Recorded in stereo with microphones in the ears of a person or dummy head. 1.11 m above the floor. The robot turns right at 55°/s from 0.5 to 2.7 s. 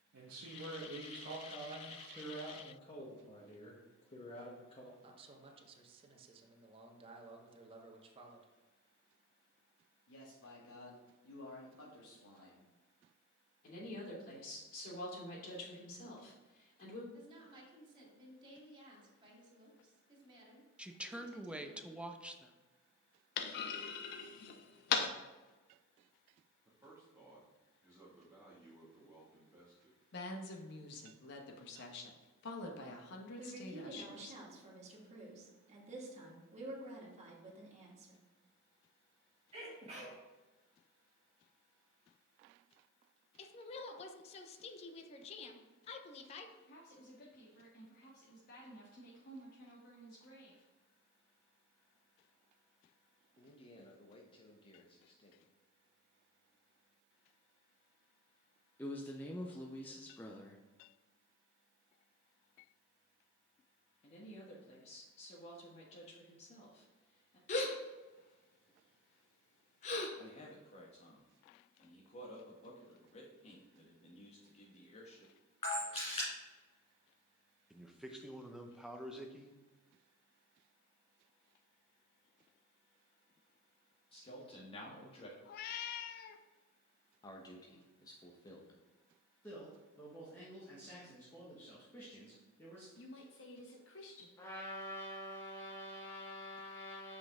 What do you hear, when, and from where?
0.1 s a man speaking: 90° right, 1.2 m; by 4.9 s 30° left, 1.2 m
5.0 s a man speaking: 30° right (ahead or behind), 1.2 m
10.1 s a man speaking: 70° left (ahead or behind), 1.9 m
13.6 s a woman speaking: 55° left (ahead or behind), 3 m
17.1 s a woman speaking: 25° right (ahead or behind), 2.5 m
20.8 s a woman speaking: 5° right (ahead or behind), 0.7 m
23.4 s a clunk: 60° left (ahead or behind), 0.6 m
26.6 s a man speaking: 10° right (ahead or behind), 1.9 m
30.1 s a woman speaking: 65° left (ahead or behind), 1.2 m
33.4 s a woman speaking: 40° right (ahead or behind), 2 m
39.5 s a sneeze: 30° right (ahead or behind), 2.5 m
43.4 s a woman speaking: 35° left (ahead or behind), 0.7 m
46.7 s a woman speaking: 60° left (ahead or behind), 1.5 m
53.4 s a man speaking: 30° left (ahead or behind), 0.9 m
58.8 s a man speaking: 10° left (ahead or behind), 0.5 m
64.0 s a woman speaking: 40° left (ahead or behind), 1.2 m
67.5 s a gasp: 40° left (ahead or behind), 0.9 m
70.2 s a man speaking: 40° left (ahead or behind), 1.5 m
75.6 s a camera shutter: 35° left (ahead or behind), 2.5 m
77.7 s a man speaking: centre (ahead or behind), 0.6 m
84.1 s a man speaking: 35° left (ahead or behind), 1.5 m
85.5 s a cat meowing: 55° left (ahead or behind), 0.5 m
87.2 s a man speaking: 25° left (ahead or behind), 1.0 m
89.4 s a man speaking: 15° left (ahead or behind), 1.5 m
93.0 s a woman speaking: 70° left (ahead or behind), 1.0 m
94.4 s a trumpet: 15° left (ahead or behind), 1.0 m